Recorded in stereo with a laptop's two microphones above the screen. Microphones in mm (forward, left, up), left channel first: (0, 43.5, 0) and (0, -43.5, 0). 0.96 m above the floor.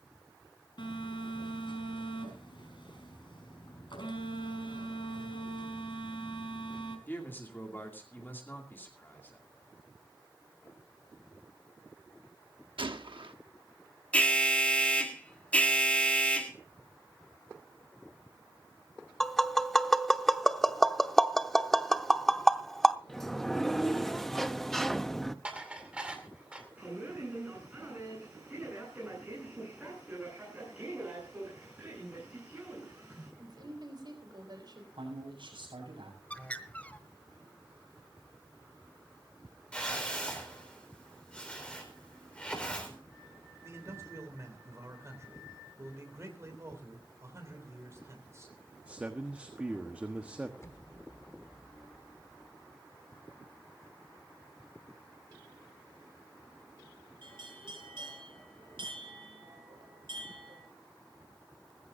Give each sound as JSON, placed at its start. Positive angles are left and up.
{"t": 0.8, "sound": "a phone buzzing", "side_deg": 70, "distance_m": 5.0}
{"t": 7.1, "sound": "a man speaking", "side_deg": 25, "distance_m": 2.5}
{"t": 12.8, "sound": "a gunshot", "side_deg": -80, "distance_m": 1.0}
{"t": 14.1, "sound": "an alarm", "side_deg": 15, "distance_m": 1.5}
{"t": 19.2, "sound": "tapping", "side_deg": 5, "distance_m": 0.9}
{"t": 23.1, "sound": "a sliding door", "side_deg": 5, "distance_m": 0.8}
{"t": 25.4, "sound": "dishes clattering", "side_deg": -15, "distance_m": 2.5}
{"t": 26.8, "sound": "a man speaking", "side_deg": -15, "distance_m": 9.0}
{"t": 33.4, "sound": "a woman speaking", "side_deg": -55, "distance_m": 4.0}
{"t": 35.0, "sound": "a man speaking", "side_deg": -75, "distance_m": 7.5}
{"t": 36.3, "sound": "a bird", "side_deg": 20, "distance_m": 1.4}
{"t": 39.7, "sound": "a whoosh", "side_deg": 15, "distance_m": 4.0}
{"t": 43.6, "sound": "a man speaking", "side_deg": -35, "distance_m": 3.0}
{"t": 48.9, "sound": "a man speaking", "side_deg": -15, "distance_m": 1.3}
{"t": 50.6, "sound": "an explosion", "side_deg": 35, "distance_m": 1.3}
{"t": 57.2, "sound": "a bell", "side_deg": -70, "distance_m": 8.0}